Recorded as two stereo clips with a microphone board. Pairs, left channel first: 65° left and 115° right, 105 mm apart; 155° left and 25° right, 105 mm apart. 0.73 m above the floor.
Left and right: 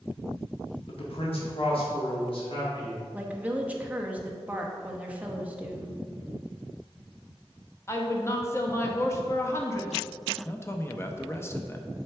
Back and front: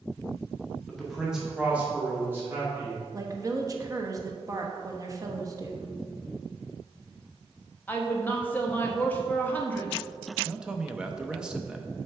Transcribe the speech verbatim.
But the Prince Prospero was happy. like village curs that bark when their fellows do. I would not sell my horse for a hundred. Now tell me about the rest of them.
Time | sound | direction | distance
0.9 | a man speaking | 75° left | 1.3 m
3.1 | a woman speaking | 45° right | 0.8 m
7.9 | a woman speaking | 105° left | 0.9 m
10.4 | a man speaking | 50° left | 0.6 m